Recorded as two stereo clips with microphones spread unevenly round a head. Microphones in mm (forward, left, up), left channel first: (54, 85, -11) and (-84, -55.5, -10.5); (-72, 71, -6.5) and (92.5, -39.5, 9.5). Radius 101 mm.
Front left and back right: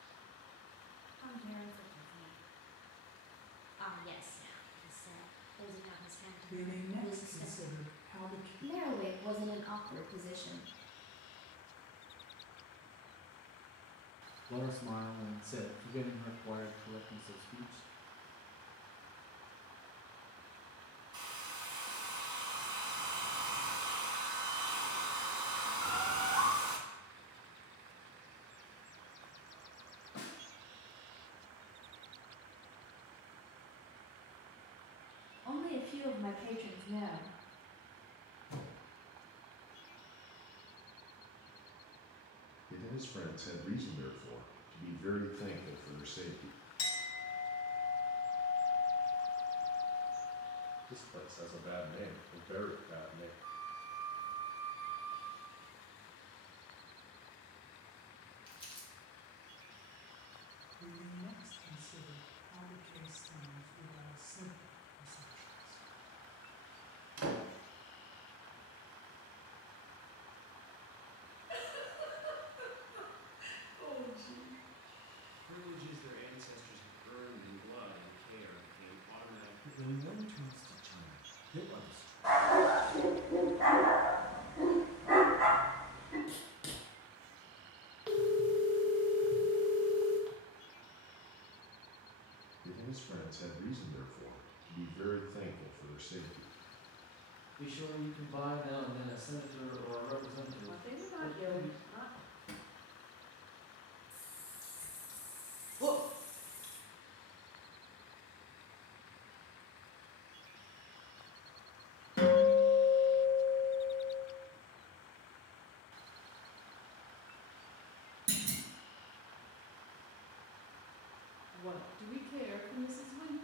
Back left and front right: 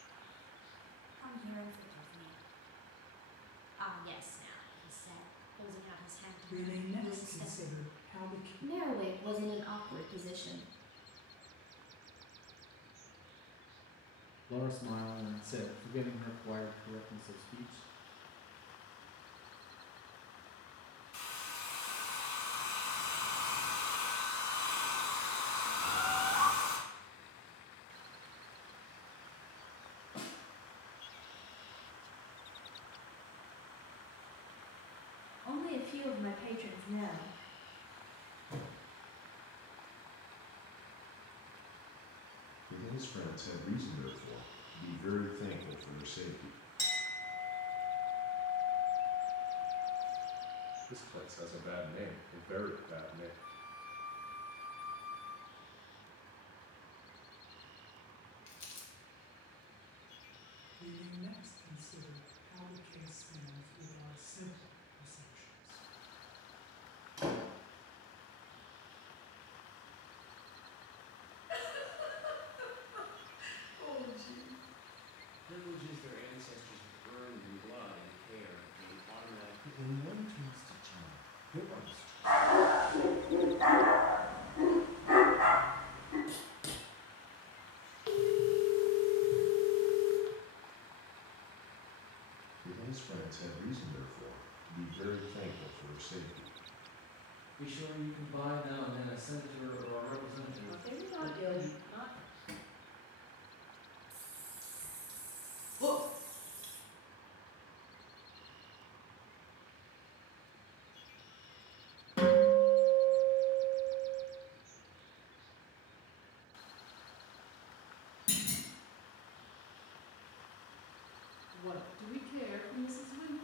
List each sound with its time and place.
1.2 s a woman speaking: 15° right, 0.6 m
3.8 s a woman speaking: 15° right, 0.7 m
6.5 s a man speaking: 135° left, 1.5 m
8.6 s a woman speaking: 55° right, 0.7 m
14.5 s a man speaking: 100° left, 0.8 m
21.1 s a hair dryer: 155° left, 0.7 m
25.8 s a bird: 120° left, 1.9 m
30.1 s a snare drum: 85° left, 0.5 m
35.5 s a woman speaking: 140° left, 1.6 m
38.5 s a whoosh: 45° left, 0.7 m
42.7 s a man speaking: 130° left, 0.6 m
46.8 s a clink: 70° left, 1.0 m
50.9 s a man speaking: 70° right, 0.6 m
53.4 s a flute: 155° left, 0.6 m
58.5 s crumpling: 115° left, 0.9 m
60.8 s a man speaking: 130° left, 1.8 m
67.2 s a door slam: 110° right, 0.7 m
71.5 s a giggle: 105° left, 1.7 m
75.3 s a man speaking: 130° right, 0.7 m
79.6 s a man speaking: 110° right, 0.7 m
82.2 s a dog barking: 140° left, 1.6 m
86.3 s writing: 85° left, 0.7 m
88.1 s a phone ringing: 140° left, 0.6 m
92.6 s a man speaking: 25° right, 0.8 m
97.6 s a man speaking: 125° left, 1.4 m
100.7 s a woman speaking: 110° left, 1.8 m
102.2 s a drawer: 10° right, 0.7 m
104.1 s a running tap: 10° right, 0.8 m
105.8 s a shout: 150° left, 1.3 m
112.2 s a guitar: 85° left, 1.2 m
118.3 s a clunk: 165° right, 0.8 m
121.5 s a woman speaking: 140° left, 1.3 m